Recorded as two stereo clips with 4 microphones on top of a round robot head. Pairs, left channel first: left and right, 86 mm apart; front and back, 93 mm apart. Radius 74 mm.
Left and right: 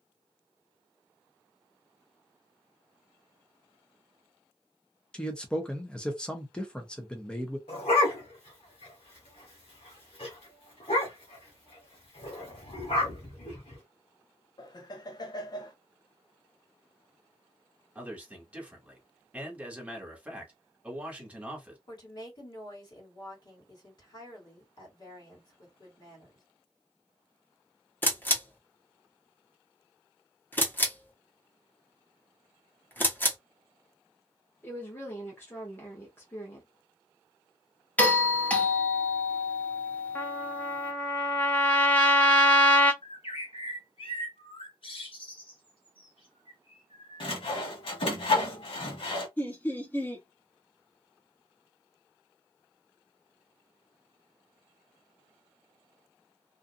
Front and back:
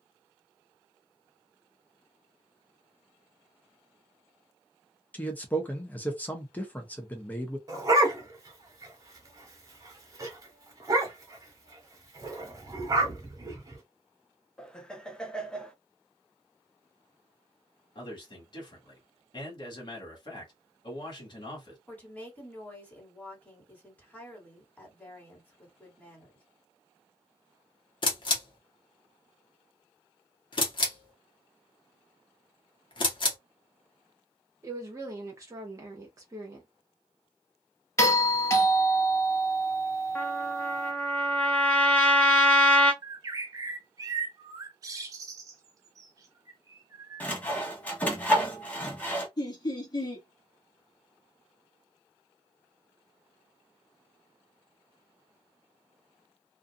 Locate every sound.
5.1 s a man speaking: 30° left, 0.8 m
7.7 s a dog barking: 130° left, 1.1 m
14.6 s laughter: 80° left, 0.9 m
17.9 s a man speaking: 20° right, 1.5 m
21.9 s a woman speaking: 70° left, 1.9 m
28.0 s a camera shutter: 25° left, 1.1 m
34.6 s a woman speaking: 145° left, 1.0 m
38.0 s a doorbell: 35° left, 1.3 m
40.1 s a trumpet: 50° left, 1.2 m
43.0 s a bird: 140° left, 0.5 m
47.2 s sawing: 75° left, 1.1 m
49.4 s laughter: 25° left, 1.6 m